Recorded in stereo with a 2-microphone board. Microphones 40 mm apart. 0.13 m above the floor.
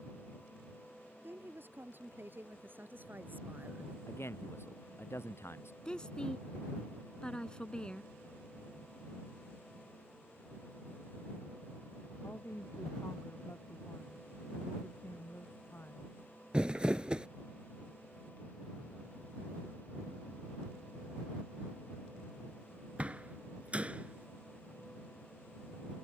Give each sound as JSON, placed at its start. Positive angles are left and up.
{"t": 1.2, "sound": "a woman speaking", "side_deg": -60}
{"t": 4.1, "sound": "a man speaking", "side_deg": 85}
{"t": 5.8, "sound": "a woman speaking", "side_deg": 20}
{"t": 12.2, "sound": "a woman speaking", "side_deg": 65}
{"t": 16.5, "sound": "crumpling", "side_deg": -25}
{"t": 23.0, "sound": "a door slam", "side_deg": -30}